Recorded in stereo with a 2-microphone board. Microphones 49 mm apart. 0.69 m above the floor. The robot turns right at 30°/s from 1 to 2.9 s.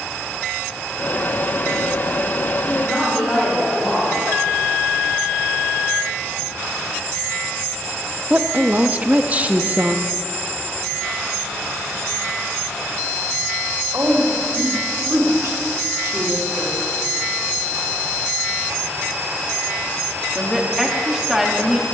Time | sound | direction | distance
2.6 | a woman speaking | 35° left (ahead or behind) | 3 m
8.3 | a woman speaking | 30° right (ahead or behind) | 0.6 m
13.9 | a woman speaking | 65° right (ahead or behind) | 2 m
20.4 | a woman speaking | centre (ahead or behind) | 1.4 m